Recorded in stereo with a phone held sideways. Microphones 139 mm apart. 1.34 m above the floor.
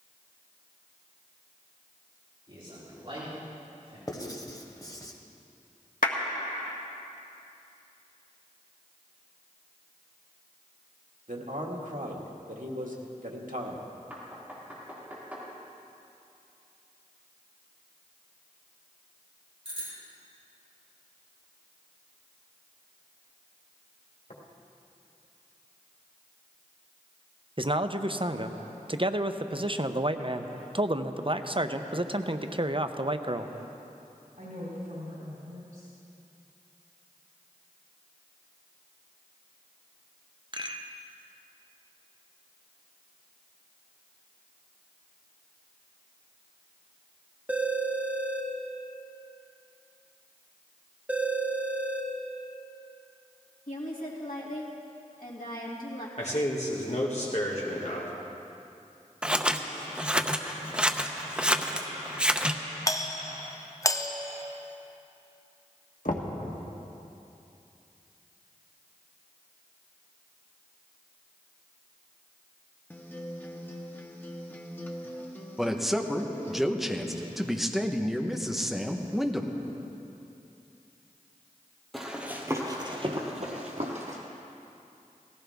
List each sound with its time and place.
2.5 s a man speaking: 40° right (ahead or behind), 3.5 m; by 4.0 s 45° right (ahead or behind), 5.5 m
4.1 s writing: 25° left (ahead or behind), 1.3 m
6.0 s a clap: 80° left, 1.9 m
11.3 s a man speaking: 70° right (ahead or behind), 1.8 m
14.1 s knocking: 10° right (ahead or behind), 3 m
19.6 s a bicycle bell: 45° right (ahead or behind), 4.5 m
24.3 s tapping: 65° left (ahead or behind), 2.5 m
27.6 s a man speaking: 40° right (ahead or behind), 0.6 m
34.4 s a woman speaking: 75° right (ahead or behind), 3 m
40.5 s a rattle: 35° right (ahead or behind), 0.7 m
47.5 s a phone ringing: 10° right (ahead or behind), 1.5 m
53.7 s a woman speaking: 85° left, 2.5 m
56.2 s a man speaking: 55° left (ahead or behind), 1.9 m
59.2 s scissors: 5° right (ahead or behind), 0.6 m
62.9 s a doorbell: 25° left (ahead or behind), 0.8 m
66.0 s knocking: 70° left (ahead or behind), 1.4 m
72.9 s a guitar: 15° left (ahead or behind), 0.9 m
75.6 s a man speaking: centre (ahead or behind), 1.0 m
81.9 s running footsteps: centre (ahead or behind), 2.5 m; by 84.2 s 65° right (ahead or behind), 3 m